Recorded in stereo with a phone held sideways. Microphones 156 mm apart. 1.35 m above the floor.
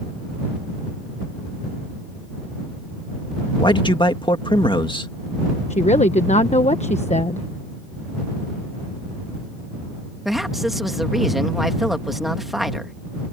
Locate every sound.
3.6 s a man speaking: 30° left (ahead or behind)
5.7 s a woman speaking: 45° left (ahead or behind)
10.2 s a woman speaking: centre (ahead or behind)